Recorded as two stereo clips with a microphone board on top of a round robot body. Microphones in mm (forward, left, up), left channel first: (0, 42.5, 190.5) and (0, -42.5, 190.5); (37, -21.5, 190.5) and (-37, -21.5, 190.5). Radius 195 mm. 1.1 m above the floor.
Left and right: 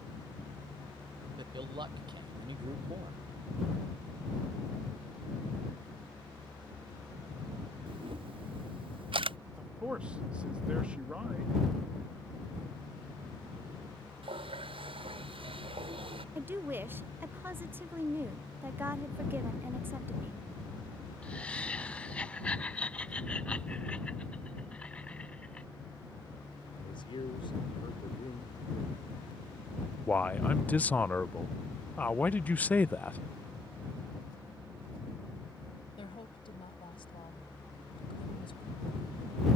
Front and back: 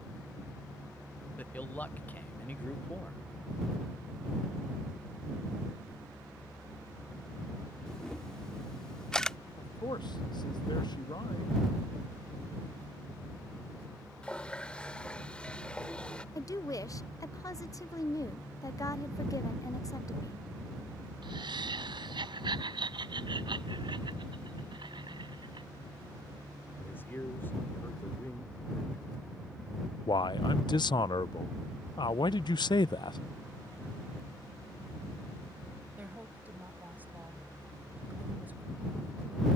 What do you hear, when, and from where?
1.4 s a man speaking: 65° right
7.9 s a camera shutter: 80° right
9.6 s a man speaking: 10° right
14.2 s a running tap: 75° right
16.4 s a woman speaking: 25° right
21.2 s laughter: 170° left
26.8 s a man speaking: 65° left
30.1 s a man speaking: 20° left
36.0 s a woman speaking: 115° left